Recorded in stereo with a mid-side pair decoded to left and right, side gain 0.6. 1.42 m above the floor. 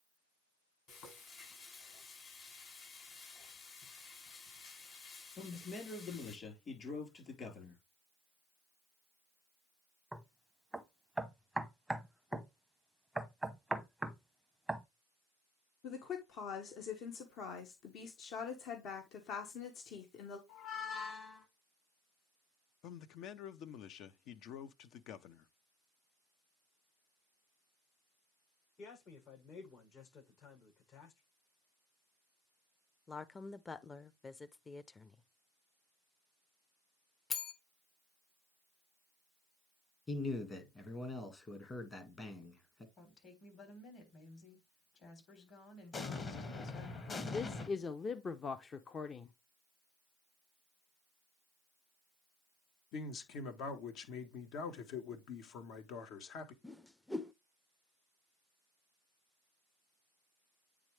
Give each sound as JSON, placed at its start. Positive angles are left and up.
{"t": 0.9, "sound": "frying", "azimuth_deg": 60, "distance_m": 5.5}
{"t": 5.4, "sound": "a man speaking", "azimuth_deg": 40, "distance_m": 4.0}
{"t": 10.1, "sound": "knocking", "azimuth_deg": -5, "distance_m": 0.7}
{"t": 15.8, "sound": "a woman speaking", "azimuth_deg": 60, "distance_m": 1.5}
{"t": 20.5, "sound": "a squeak", "azimuth_deg": 70, "distance_m": 1.7}
{"t": 22.8, "sound": "a man speaking", "azimuth_deg": 65, "distance_m": 0.7}
{"t": 28.8, "sound": "a man speaking", "azimuth_deg": 40, "distance_m": 7.0}
{"t": 33.1, "sound": "a woman speaking", "azimuth_deg": 25, "distance_m": 0.7}
{"t": 37.3, "sound": "a bell", "azimuth_deg": 35, "distance_m": 0.9}
{"t": 40.1, "sound": "a man speaking", "azimuth_deg": 30, "distance_m": 1.8}
{"t": 43.0, "sound": "a woman speaking", "azimuth_deg": 50, "distance_m": 3.5}
{"t": 45.9, "sound": "an explosion", "azimuth_deg": 40, "distance_m": 2.0}
{"t": 47.3, "sound": "a man speaking", "azimuth_deg": 35, "distance_m": 0.7}
{"t": 52.9, "sound": "a man speaking", "azimuth_deg": 65, "distance_m": 1.3}
{"t": 56.6, "sound": "a whoosh", "azimuth_deg": 5, "distance_m": 0.5}